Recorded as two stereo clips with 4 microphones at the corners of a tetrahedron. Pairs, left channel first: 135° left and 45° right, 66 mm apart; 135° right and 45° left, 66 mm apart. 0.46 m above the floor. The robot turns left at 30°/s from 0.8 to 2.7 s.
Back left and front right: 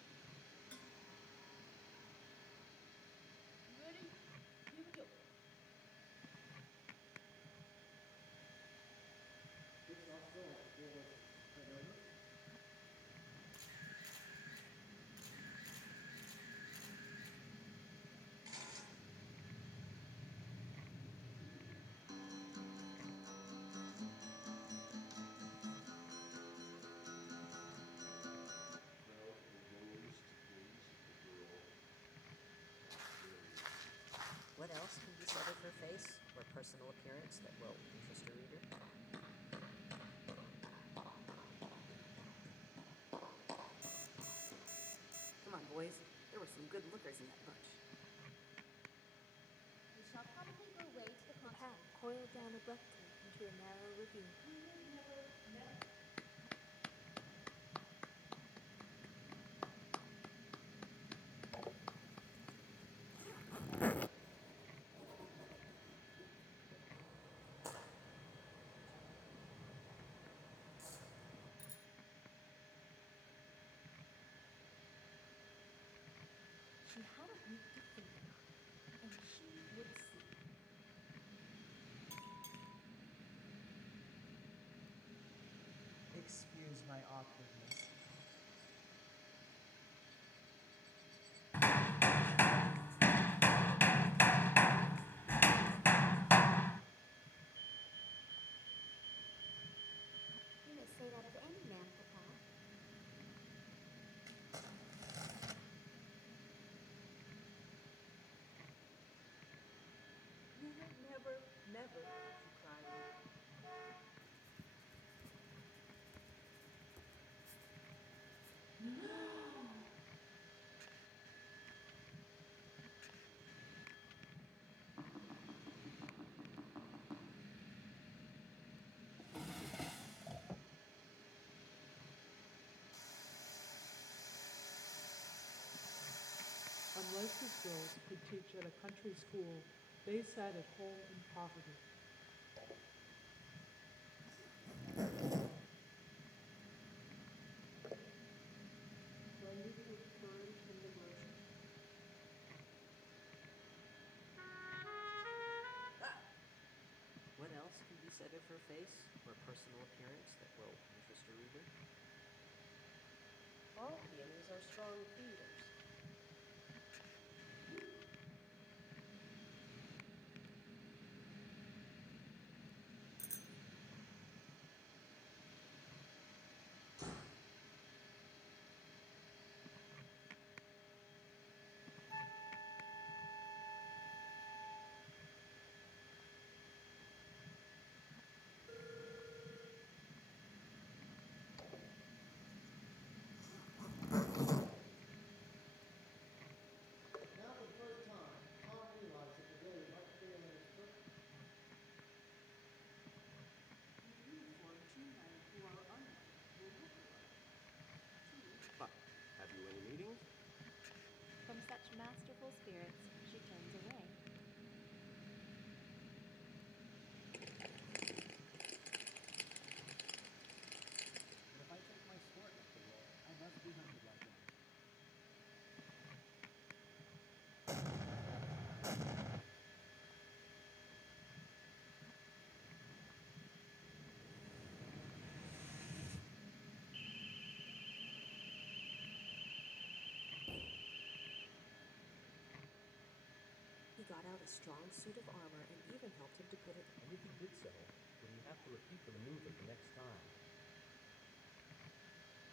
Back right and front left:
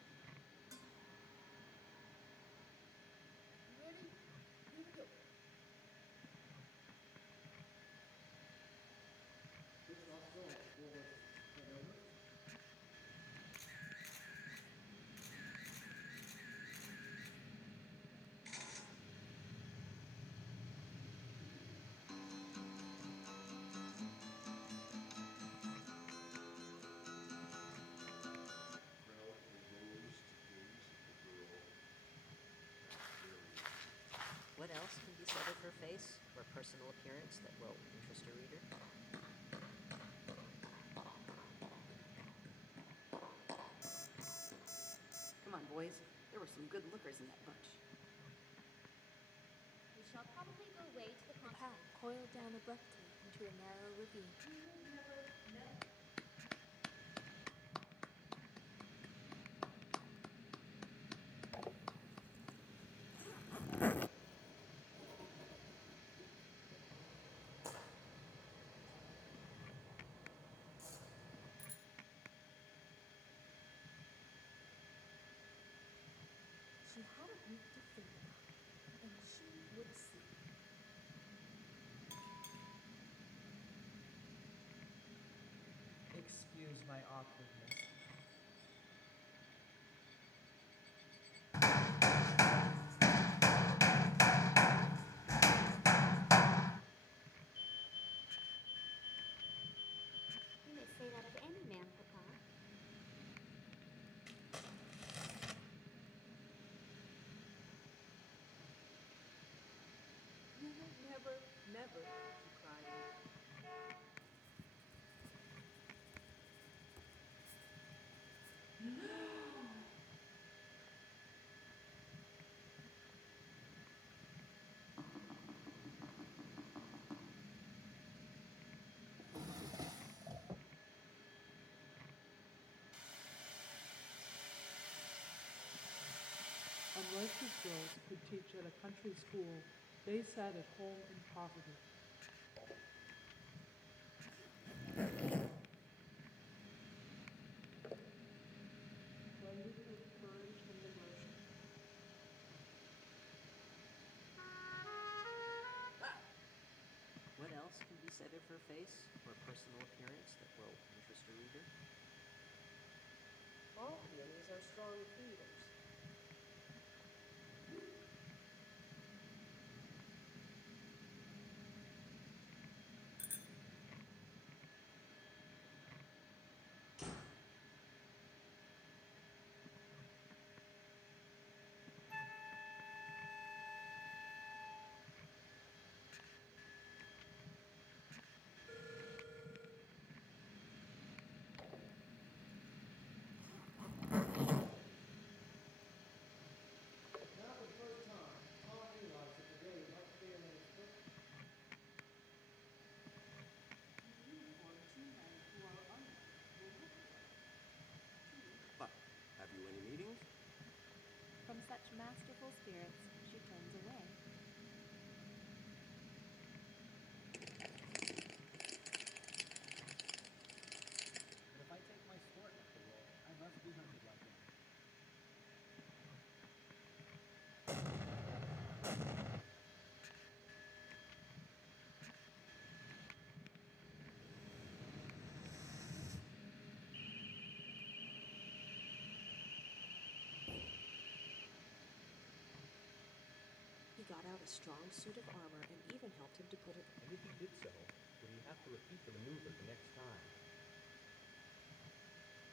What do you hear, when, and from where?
0.7 s dishes clattering: 70° left, 4 m; by 0.9 s 65° left, 4 m
3.7 s a child speaking: 65° left, 1.3 m
9.9 s a man speaking: 105° right, 5.5 m
13.5 s a camera shutter: 45° right, 8 m
18.9 s breathing: 115° left, 2.5 m
22.1 s a guitar: 50° right, 2.5 m
28.9 s a man speaking: 45° right, 6 m
32.9 s footsteps: 65° right, 6.5 m; by 35.6 s 60° right, 2.5 m
34.6 s a man speaking: 155° left, 1.3 m
38.7 s a clap: 5° right, 7 m
43.8 s an alarm clock: 95° right, 1.6 m
45.4 s a woman speaking: 15° right, 1.5 m
50.0 s a woman speaking: 125° left, 2.5 m
51.4 s a woman speaking: 145° left, 0.8 m
54.4 s a woman speaking: 55° right, 8 m
55.8 s a clap: 165° left, 0.6 m
61.5 s a zipper: straight behind, 0.5 m
64.2 s writing: straight ahead, 8.5 m
66.9 s a splash: straight ahead, 8 m
71.6 s a bicycle bell: 130° left, 2.5 m
76.8 s a woman speaking: 25° left, 2.5 m
82.1 s a bell: straight ahead, 3.5 m
86.1 s a woman speaking: 75° right, 2 m
87.7 s a dropped coin: 70° right, 1.2 m
91.5 s hammering: 165° right, 0.9 m
97.5 s a fire alarm: 15° right, 6 m
100.7 s a woman speaking: 65° right, 1.8 m
104.3 s crumpling: 35° right, 1.6 m
110.6 s a woman speaking: 95° left, 1.1 m
112.0 s an alarm: 55° right, 9 m
114.2 s writing: 5° right, 2.5 m
118.8 s a gasp: 35° right, 6.5 m
125.0 s tapping: 55° right, 8.5 m
129.2 s a drawer: 45° left, 0.7 m
132.9 s hammering: 120° left, 2.5 m
136.9 s a woman speaking: straight ahead, 0.9 m
142.6 s a zipper: 65° right, 1.8 m
149.4 s a woman speaking: straight behind, 3 m
154.4 s a trumpet: 100° right, 2 m
156.0 s a shout: 10° right, 1.9 m
157.4 s a man speaking: 85° right, 1.1 m
163.8 s a woman speaking: 150° right, 2 m
167.7 s a whoosh: 45° right, 9 m
173.2 s a bicycle bell: 105° left, 2 m
177.0 s a door slam: 35° right, 7.5 m
182.1 s a flute: 140° left, 1.2 m
188.7 s a phone ringing: 55° right, 4.5 m
191.6 s a zipper: 115° left, 1.9 m
197.3 s a man speaking: 40° right, 9 m
204.0 s a woman speaking: 40° left, 3.5 m
208.8 s a man speaking: 60° right, 1.2 m
211.5 s a woman speaking: 100° right, 0.8 m
217.3 s crushing: 140° left, 1.1 m
221.5 s a man speaking: 175° left, 2.5 m
227.7 s an explosion: 5° right, 0.5 m
233.8 s an explosion: 10° left, 4.5 m
236.9 s an alarm: 140° right, 1.4 m
240.5 s a thud: 20° right, 4.5 m
244.0 s a woman speaking: 120° left, 1.3 m
247.0 s a man speaking: 165° left, 1.4 m